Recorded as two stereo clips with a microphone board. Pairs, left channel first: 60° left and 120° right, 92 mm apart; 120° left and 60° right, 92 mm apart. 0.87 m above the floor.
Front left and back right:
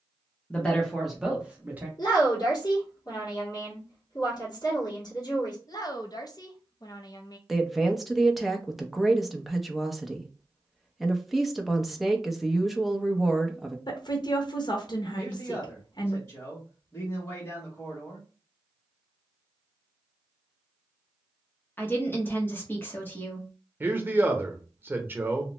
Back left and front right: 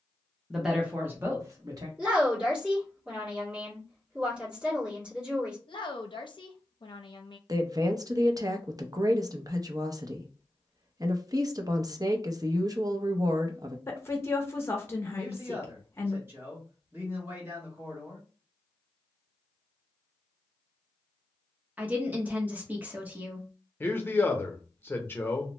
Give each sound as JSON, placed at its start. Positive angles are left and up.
{"t": 0.5, "sound": "a woman speaking", "azimuth_deg": 25, "distance_m": 0.8}
{"t": 2.0, "sound": "a woman speaking", "azimuth_deg": 20, "distance_m": 1.7}
{"t": 5.7, "sound": "a woman speaking", "azimuth_deg": 100, "distance_m": 0.6}
{"t": 7.5, "sound": "a woman speaking", "azimuth_deg": -30, "distance_m": 0.5}
{"t": 13.9, "sound": "a woman speaking", "azimuth_deg": 65, "distance_m": 0.6}
{"t": 15.2, "sound": "a man speaking", "azimuth_deg": 5, "distance_m": 2.0}
{"t": 21.8, "sound": "a woman speaking", "azimuth_deg": 5, "distance_m": 0.8}
{"t": 23.8, "sound": "a man speaking", "azimuth_deg": 180, "distance_m": 0.7}